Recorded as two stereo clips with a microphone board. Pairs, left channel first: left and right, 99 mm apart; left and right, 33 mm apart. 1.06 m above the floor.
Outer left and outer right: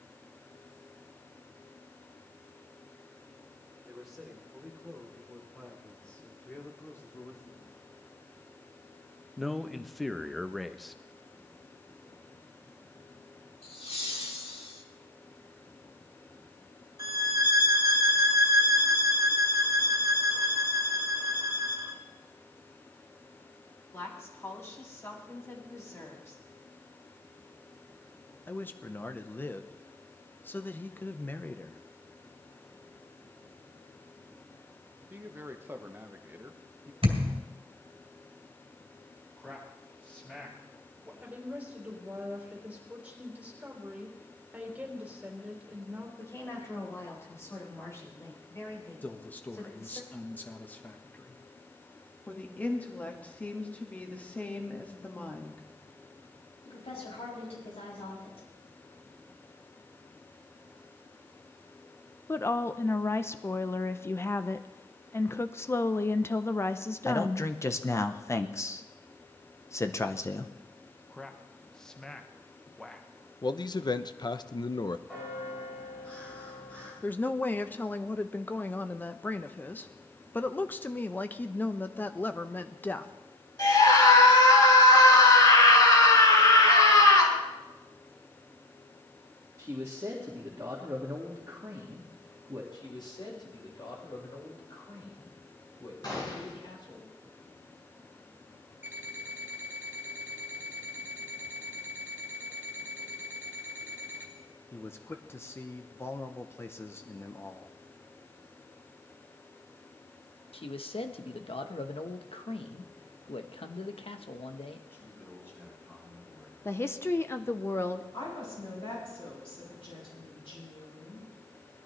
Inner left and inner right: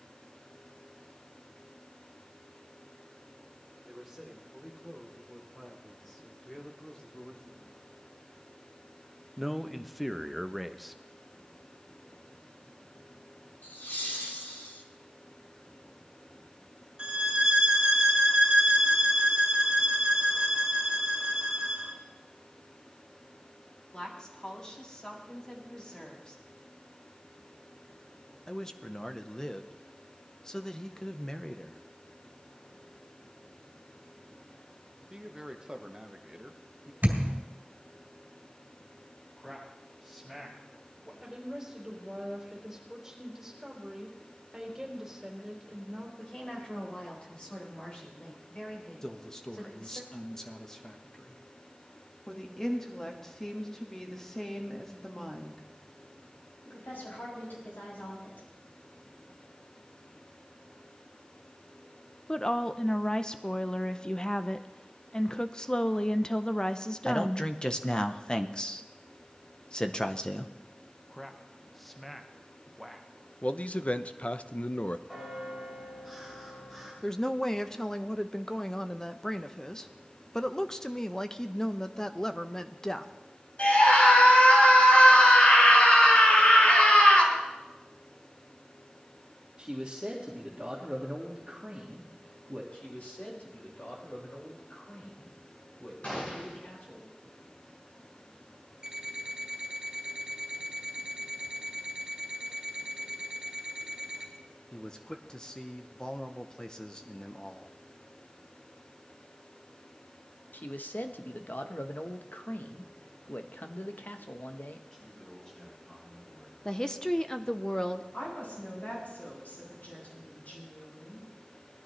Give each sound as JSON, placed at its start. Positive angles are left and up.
{"t": 3.9, "sound": "a man speaking", "side_deg": -5, "distance_m": 3.5}
{"t": 9.4, "sound": "a man speaking", "side_deg": 0, "distance_m": 0.7}
{"t": 13.6, "sound": "laughter", "side_deg": 80, "distance_m": 2.5}
{"t": 17.0, "sound": "a violin", "side_deg": -30, "distance_m": 2.5}
{"t": 23.9, "sound": "a woman speaking", "side_deg": 30, "distance_m": 3.0}
{"t": 28.5, "sound": "a man speaking", "side_deg": 20, "distance_m": 0.7}
{"t": 35.1, "sound": "a man speaking", "side_deg": -25, "distance_m": 1.0}
{"t": 37.0, "sound": "a thud", "side_deg": -70, "distance_m": 2.5}
{"t": 39.4, "sound": "a man speaking", "side_deg": 10, "distance_m": 5.0}
{"t": 41.2, "sound": "a woman speaking", "side_deg": -15, "distance_m": 3.5}
{"t": 46.2, "sound": "a woman speaking", "side_deg": 30, "distance_m": 3.5}
{"t": 49.0, "sound": "a man speaking", "side_deg": 15, "distance_m": 1.2}
{"t": 52.3, "sound": "a woman speaking", "side_deg": 15, "distance_m": 1.6}
{"t": 56.6, "sound": "a woman speaking", "side_deg": 85, "distance_m": 7.0}
{"t": 62.3, "sound": "a woman speaking", "side_deg": 25, "distance_m": 0.5}
{"t": 67.0, "sound": "a man speaking", "side_deg": 30, "distance_m": 0.7}
{"t": 71.1, "sound": "a man speaking", "side_deg": 5, "distance_m": 1.0}
{"t": 73.4, "sound": "a man speaking", "side_deg": 45, "distance_m": 0.6}
{"t": 75.1, "sound": "a bell", "side_deg": 15, "distance_m": 5.0}
{"t": 77.0, "sound": "a woman speaking", "side_deg": 20, "distance_m": 0.7}
{"t": 83.6, "sound": "a scream", "side_deg": 45, "distance_m": 5.5}
{"t": 89.6, "sound": "a man speaking", "side_deg": -30, "distance_m": 1.9}
{"t": 92.7, "sound": "a man speaking", "side_deg": 50, "distance_m": 5.0}
{"t": 96.0, "sound": "a gunshot", "side_deg": 45, "distance_m": 4.5}
{"t": 98.8, "sound": "an alarm clock", "side_deg": -20, "distance_m": 3.0}
{"t": 104.7, "sound": "a man speaking", "side_deg": 25, "distance_m": 0.7}
{"t": 110.5, "sound": "a man speaking", "side_deg": 70, "distance_m": 1.0}
{"t": 114.9, "sound": "a man speaking", "side_deg": 25, "distance_m": 7.0}
{"t": 116.7, "sound": "a woman speaking", "side_deg": 25, "distance_m": 0.6}
{"t": 118.1, "sound": "a woman speaking", "side_deg": 65, "distance_m": 8.0}